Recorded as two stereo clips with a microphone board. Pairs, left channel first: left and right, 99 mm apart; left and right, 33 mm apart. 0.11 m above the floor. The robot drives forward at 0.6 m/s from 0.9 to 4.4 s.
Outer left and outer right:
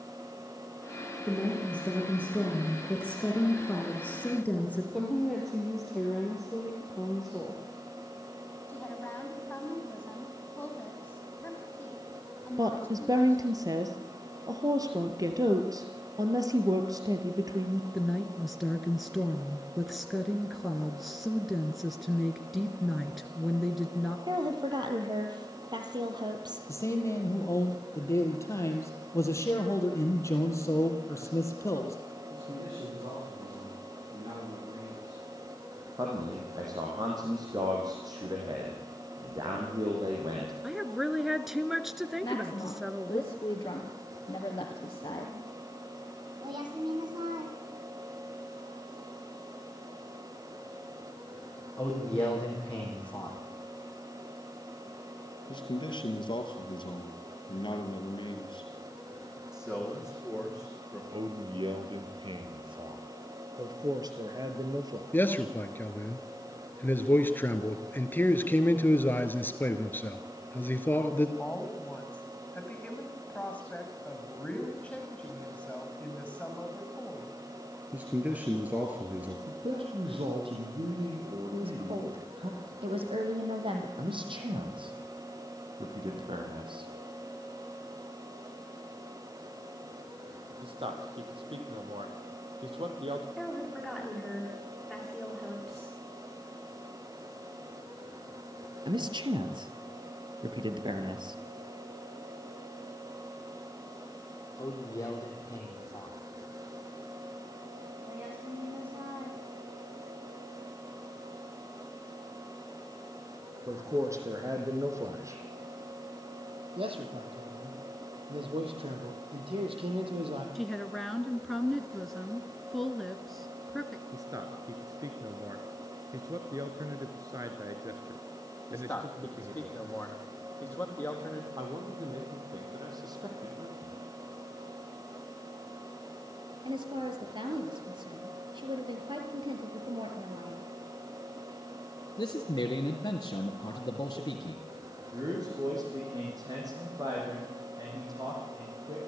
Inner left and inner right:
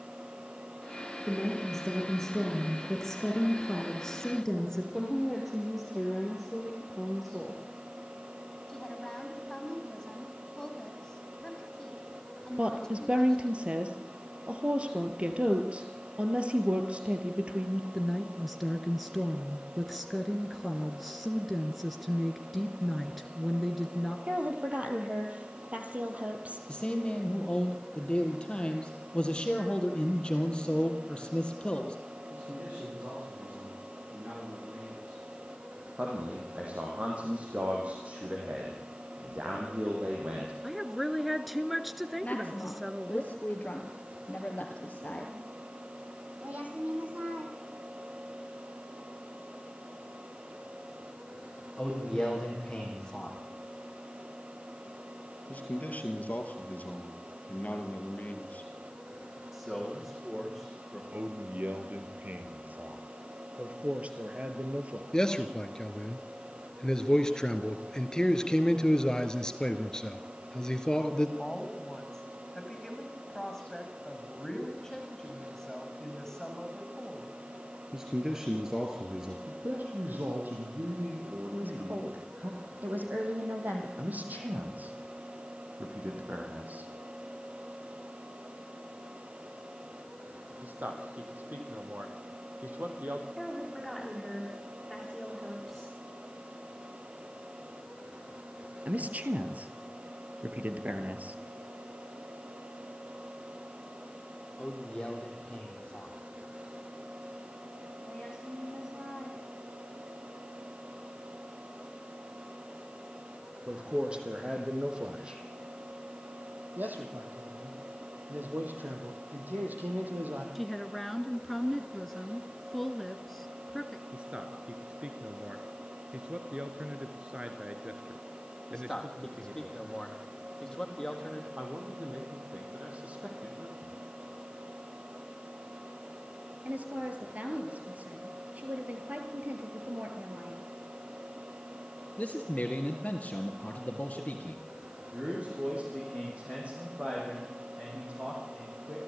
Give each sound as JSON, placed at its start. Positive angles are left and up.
{"t": 1.2, "sound": "a woman speaking", "side_deg": 10, "distance_m": 8.0}
{"t": 4.9, "sound": "a woman speaking", "side_deg": 0, "distance_m": 3.0}
{"t": 8.7, "sound": "a woman speaking", "side_deg": 15, "distance_m": 5.5}
{"t": 12.6, "sound": "a woman speaking", "side_deg": -40, "distance_m": 2.5}
{"t": 17.9, "sound": "a woman speaking", "side_deg": 0, "distance_m": 1.6}
{"t": 24.3, "sound": "a woman speaking", "side_deg": -50, "distance_m": 3.0}
{"t": 26.7, "sound": "a man speaking", "side_deg": 30, "distance_m": 3.5}
{"t": 32.3, "sound": "a man speaking", "side_deg": -55, "distance_m": 8.5}
{"t": 36.0, "sound": "a man speaking", "side_deg": -40, "distance_m": 4.0}
{"t": 40.6, "sound": "a woman speaking", "side_deg": -5, "distance_m": 1.2}
{"t": 42.2, "sound": "a woman speaking", "side_deg": 35, "distance_m": 2.5}
{"t": 46.4, "sound": "a woman speaking", "side_deg": -50, "distance_m": 4.0}
{"t": 51.8, "sound": "a man speaking", "side_deg": 10, "distance_m": 5.5}
{"t": 55.5, "sound": "a man speaking", "side_deg": 55, "distance_m": 2.0}
{"t": 59.5, "sound": "a man speaking", "side_deg": -5, "distance_m": 6.5}
{"t": 61.1, "sound": "a man speaking", "side_deg": -55, "distance_m": 3.0}
{"t": 63.6, "sound": "a man speaking", "side_deg": -40, "distance_m": 2.5}
{"t": 65.1, "sound": "a man speaking", "side_deg": 20, "distance_m": 1.8}
{"t": 71.4, "sound": "a woman speaking", "side_deg": 15, "distance_m": 6.0}
{"t": 77.9, "sound": "a man speaking", "side_deg": -15, "distance_m": 2.0}
{"t": 79.5, "sound": "a man speaking", "side_deg": -65, "distance_m": 3.5}
{"t": 81.5, "sound": "a woman speaking", "side_deg": -70, "distance_m": 4.0}
{"t": 84.0, "sound": "a man speaking", "side_deg": -60, "distance_m": 4.0}
{"t": 90.6, "sound": "a man speaking", "side_deg": -65, "distance_m": 3.5}
{"t": 93.4, "sound": "a woman speaking", "side_deg": 0, "distance_m": 9.5}
{"t": 98.8, "sound": "a man speaking", "side_deg": -55, "distance_m": 2.0}
{"t": 104.6, "sound": "a man speaking", "side_deg": 30, "distance_m": 5.0}
{"t": 108.0, "sound": "a woman speaking", "side_deg": -20, "distance_m": 5.0}
{"t": 113.7, "sound": "a man speaking", "side_deg": -30, "distance_m": 3.5}
{"t": 116.8, "sound": "a man speaking", "side_deg": -70, "distance_m": 4.0}
{"t": 120.5, "sound": "a woman speaking", "side_deg": 0, "distance_m": 1.2}
{"t": 124.1, "sound": "a man speaking", "side_deg": -40, "distance_m": 1.4}
{"t": 128.7, "sound": "a man speaking", "side_deg": 20, "distance_m": 4.0}
{"t": 131.6, "sound": "a man speaking", "side_deg": -45, "distance_m": 4.5}
{"t": 136.7, "sound": "a woman speaking", "side_deg": -55, "distance_m": 2.5}
{"t": 142.2, "sound": "a man speaking", "side_deg": 45, "distance_m": 2.0}
{"t": 145.1, "sound": "a man speaking", "side_deg": -40, "distance_m": 5.5}